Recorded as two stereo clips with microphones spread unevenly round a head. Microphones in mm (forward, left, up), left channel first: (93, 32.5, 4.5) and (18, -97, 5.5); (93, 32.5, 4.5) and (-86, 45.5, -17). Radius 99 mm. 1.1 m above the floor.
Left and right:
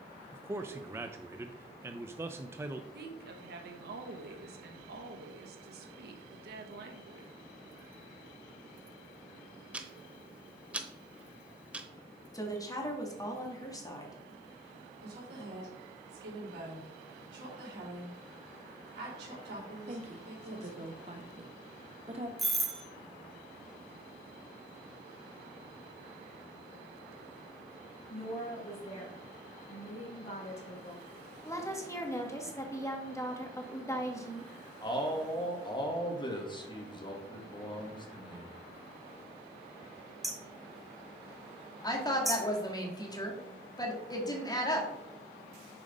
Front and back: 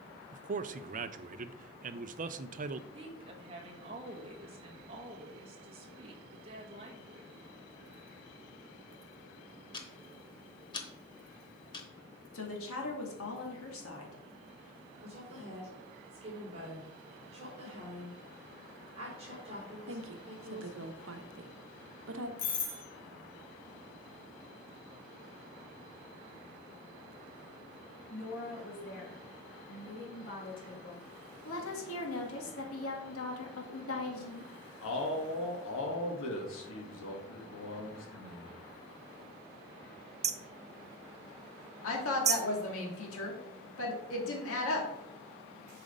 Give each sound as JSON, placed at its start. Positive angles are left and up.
{"t": 0.3, "sound": "a man speaking", "azimuth_deg": 165, "distance_m": 0.5}
{"t": 2.9, "sound": "a woman speaking", "azimuth_deg": -125, "distance_m": 1.4}
{"t": 9.7, "sound": "ticking", "azimuth_deg": -45, "distance_m": 1.0}
{"t": 12.3, "sound": "a woman speaking", "azimuth_deg": -5, "distance_m": 2.5}
{"t": 15.0, "sound": "a woman speaking", "azimuth_deg": -125, "distance_m": 3.5}
{"t": 19.9, "sound": "a woman speaking", "azimuth_deg": 180, "distance_m": 0.9}
{"t": 22.4, "sound": "a doorbell", "azimuth_deg": -25, "distance_m": 1.3}
{"t": 28.1, "sound": "a woman speaking", "azimuth_deg": 15, "distance_m": 3.5}
{"t": 31.4, "sound": "a woman speaking", "azimuth_deg": -10, "distance_m": 2.0}
{"t": 34.8, "sound": "a man speaking", "azimuth_deg": 0, "distance_m": 2.0}
{"t": 40.2, "sound": "hammering", "azimuth_deg": 150, "distance_m": 0.7}
{"t": 41.8, "sound": "a woman speaking", "azimuth_deg": -5, "distance_m": 2.5}